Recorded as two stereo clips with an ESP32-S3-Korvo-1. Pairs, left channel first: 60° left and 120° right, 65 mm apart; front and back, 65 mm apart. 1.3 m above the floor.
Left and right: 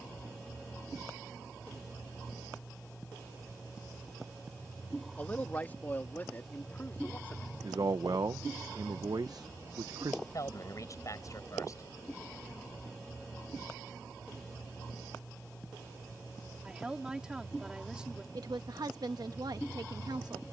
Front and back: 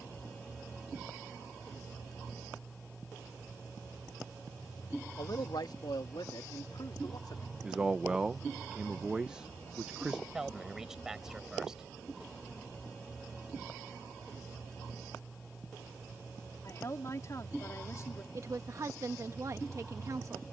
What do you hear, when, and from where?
5.2 s a man speaking: 5° right; by 7.5 s straight ahead
7.6 s a man speaking: 105° right
10.3 s a man speaking: 100° left
16.6 s a woman speaking: 40° right
18.3 s a woman speaking: 140° right